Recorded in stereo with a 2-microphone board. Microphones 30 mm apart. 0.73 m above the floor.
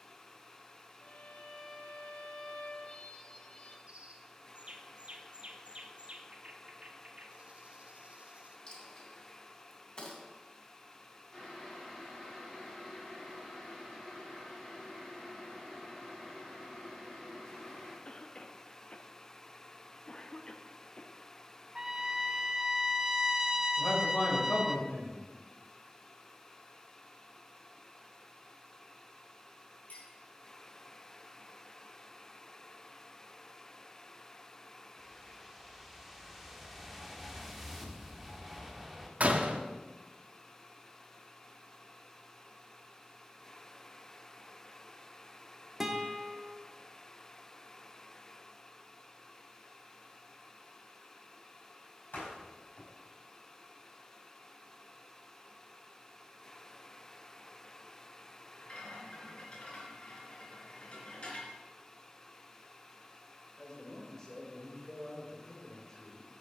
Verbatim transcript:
We'll have to find a couple of things.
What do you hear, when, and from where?
1.0 s a violin: 40° left (ahead or behind), 1.3 m
3.9 s a bird: 45° right (ahead or behind), 0.8 m
8.7 s a dropped coin: 35° left (ahead or behind), 2.5 m
11.3 s boiling: 30° left (ahead or behind), 5 m
18.1 s a cough: 30° left (ahead or behind), 0.7 m
21.8 s a trumpet: 20° right (ahead or behind), 0.6 m
23.8 s a man speaking: 75° left (ahead or behind), 3 m
29.9 s a clink: 60° left (ahead or behind), 5.5 m
35.0 s a whoosh: 5° right (ahead or behind), 1.2 m
39.2 s a door slam: 55° right (ahead or behind), 0.9 m
45.8 s a guitar: 20° right (ahead or behind), 1.0 m
52.1 s a door slam: 70° left (ahead or behind), 4.5 m
58.5 s a rattle: 45° left (ahead or behind), 3.5 m
63.6 s a man speaking: 20° left (ahead or behind), 3 m